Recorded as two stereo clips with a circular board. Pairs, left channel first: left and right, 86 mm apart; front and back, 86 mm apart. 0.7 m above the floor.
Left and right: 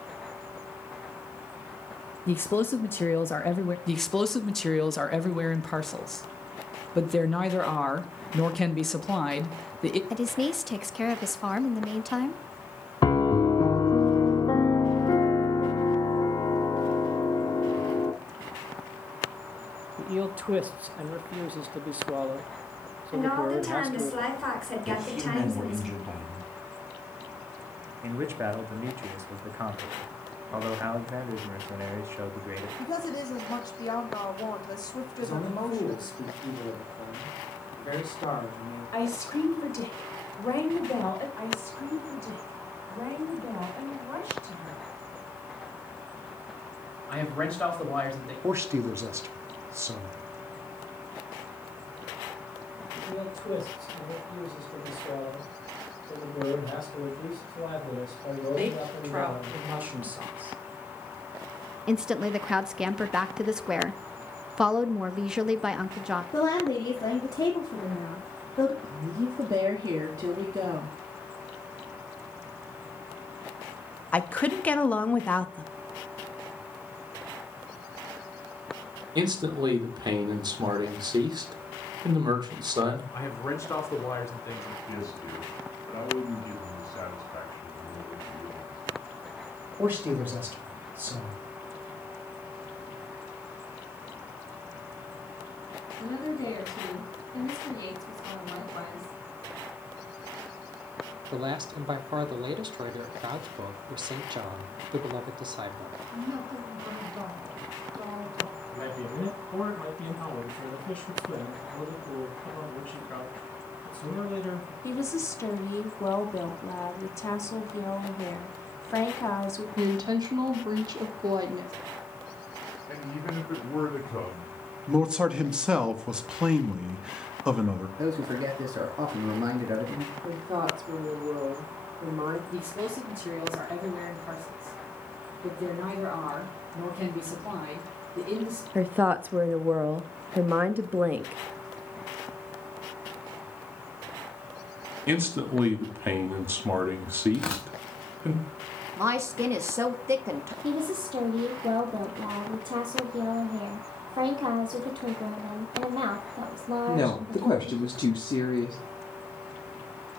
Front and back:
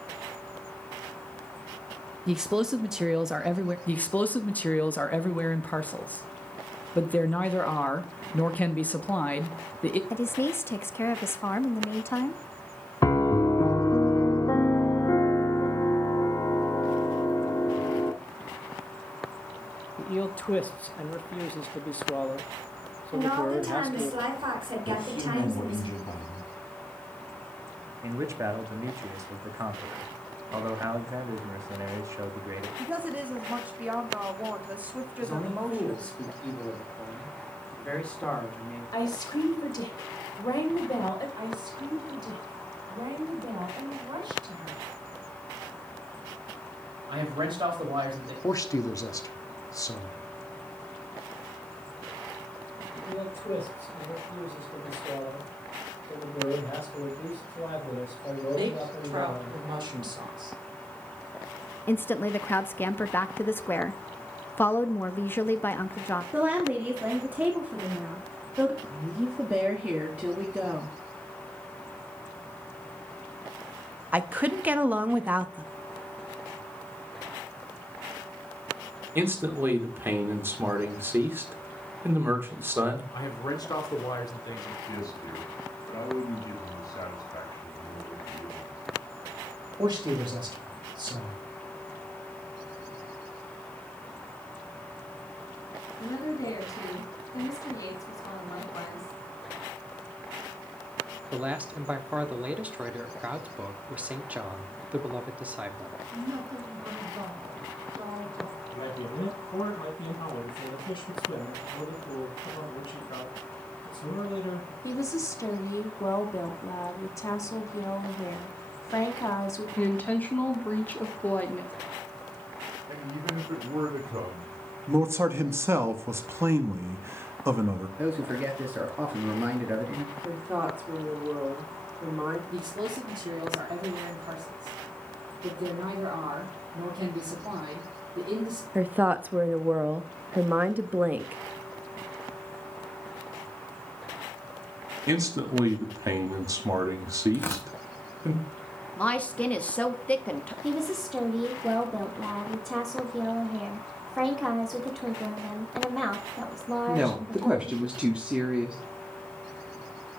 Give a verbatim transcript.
The explosive materials are everywhere. The explosive materials are everywhere in parcels, but there neither are nor can be supplied. The but his niece takes care of his farm in the meantime. The eel twists and refuses to be swallowed, so and the bird the has to. The sly fox had got the times in which battle Demetrius was the conqueror, although Alexander's mercenaries showed the greatest. Because it isn't much beyond our want, the swifter the emotions. Very starved. Ice cream for Dick. Rang the bell and ice cream for Dick. Rang the bell and rushed to her. I have wrenched off the wires of the horse stealers, Esther. So. The eel twists and refuses to be swallowed. So the bird has to at least fly with us by rolling up and down in mushroom sauce. Instantly the crowd scampered back to the square, followed more leisurely by Uncle Jock. The landlady is laying the table for them now. So leave the bear here till we go. I couldn't get along without them. Instantly the pain and smarting ceased, and the merchant's son. I have wrenched off the wires and things. Yes, dear, but I wouldn't give him the satisfaction of what we do. Horse stealers, Esther. So. Another day or two, and Mister Yates was gone likewise. The last and by far the latest writer of God's book was Saint John, the beloved disciple. Nothing but a dog. Dog, dog. The idea, or it might be an hour before the fish would swim, or the pool upon which he got. Sooner or later. He was a sturdy, well-built lad with tousled yellow hair, frank eyes with an intentional breach of politeness. And even if it were to come, Mozart himself was plainly of another. Those who forget this are often reminded of it. Their thoughts were in the world. Their mind. The explosive materials are everywhere in parcels, but there neither are nor can be supplied. The indus- Her thoughts were in a whirl, her mind a blank. Instantly the pain and smarting ceased. My skin is so thick and t- He was a sturdy, well-built lad with tousled yellow hair, frank eyes with a twinkle in them, and a mouth that was large. No, the question was too serious.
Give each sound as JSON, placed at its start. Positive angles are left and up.
{"t": 2.3, "sound": "a man speaking", "azimuth_deg": 105, "distance_m": 0.5}
{"t": 3.9, "sound": "a man speaking", "azimuth_deg": 10, "distance_m": 0.6}
{"t": 10.1, "sound": "a woman speaking", "azimuth_deg": 0, "distance_m": 0.6}
{"t": 13.0, "sound": "a piano", "azimuth_deg": 50, "distance_m": 0.6}
{"t": 20.0, "sound": "a man speaking", "azimuth_deg": -45, "distance_m": 0.6}
{"t": 23.1, "sound": "a woman speaking", "azimuth_deg": 175, "distance_m": 5.5}
{"t": 24.9, "sound": "a man speaking", "azimuth_deg": 0, "distance_m": 5.0}
{"t": 28.0, "sound": "a man speaking", "azimuth_deg": -140, "distance_m": 1.1}
{"t": 32.8, "sound": "a woman speaking", "azimuth_deg": 115, "distance_m": 1.3}
{"t": 35.2, "sound": "a man speaking", "azimuth_deg": 75, "distance_m": 2.0}
{"t": 38.9, "sound": "a woman speaking", "azimuth_deg": 35, "distance_m": 2.5}
{"t": 41.4, "sound": "a woman speaking", "azimuth_deg": -150, "distance_m": 5.5}
{"t": 47.1, "sound": "a man speaking", "azimuth_deg": 165, "distance_m": 3.0}
{"t": 48.4, "sound": "a man speaking", "azimuth_deg": -40, "distance_m": 1.1}
{"t": 53.0, "sound": "a man speaking", "azimuth_deg": 60, "distance_m": 3.0}
{"t": 58.6, "sound": "a woman speaking", "azimuth_deg": -160, "distance_m": 1.9}
{"t": 61.9, "sound": "a woman speaking", "azimuth_deg": -20, "distance_m": 0.6}
{"t": 66.3, "sound": "a woman speaking", "azimuth_deg": 115, "distance_m": 1.7}
{"t": 68.8, "sound": "a woman speaking", "azimuth_deg": -115, "distance_m": 1.3}
{"t": 74.1, "sound": "a woman speaking", "azimuth_deg": 140, "distance_m": 0.7}
{"t": 79.2, "sound": "a man speaking", "azimuth_deg": -120, "distance_m": 1.6}
{"t": 83.1, "sound": "a man speaking", "azimuth_deg": 35, "distance_m": 1.6}
{"t": 84.9, "sound": "a man speaking", "azimuth_deg": 40, "distance_m": 3.5}
{"t": 89.8, "sound": "a man speaking", "azimuth_deg": -155, "distance_m": 3.5}
{"t": 96.0, "sound": "a woman speaking", "azimuth_deg": 45, "distance_m": 4.5}
{"t": 101.3, "sound": "a man speaking", "azimuth_deg": -110, "distance_m": 1.1}
{"t": 106.1, "sound": "a woman speaking", "azimuth_deg": -135, "distance_m": 4.0}
{"t": 108.7, "sound": "a man speaking", "azimuth_deg": 15, "distance_m": 4.5}
{"t": 114.8, "sound": "a woman speaking", "azimuth_deg": 40, "distance_m": 1.4}
{"t": 119.8, "sound": "a woman speaking", "azimuth_deg": -65, "distance_m": 1.4}
{"t": 122.9, "sound": "a man speaking", "azimuth_deg": 160, "distance_m": 1.7}
{"t": 124.9, "sound": "a man speaking", "azimuth_deg": -160, "distance_m": 0.9}
{"t": 128.0, "sound": "a man speaking", "azimuth_deg": -120, "distance_m": 1.3}
{"t": 130.2, "sound": "a woman speaking", "azimuth_deg": -115, "distance_m": 1.9}
{"t": 132.5, "sound": "a man speaking", "azimuth_deg": -160, "distance_m": 4.0}
{"t": 138.8, "sound": "a woman speaking", "azimuth_deg": -130, "distance_m": 0.6}
{"t": 145.1, "sound": "a man speaking", "azimuth_deg": -145, "distance_m": 1.4}
{"t": 147.3, "sound": "tearing paper", "azimuth_deg": 20, "distance_m": 1.1}
{"t": 149.0, "sound": "a woman speaking", "azimuth_deg": -60, "distance_m": 1.0}
{"t": 150.6, "sound": "a woman speaking", "azimuth_deg": -100, "distance_m": 1.6}
{"t": 156.9, "sound": "a woman speaking", "azimuth_deg": 105, "distance_m": 1.2}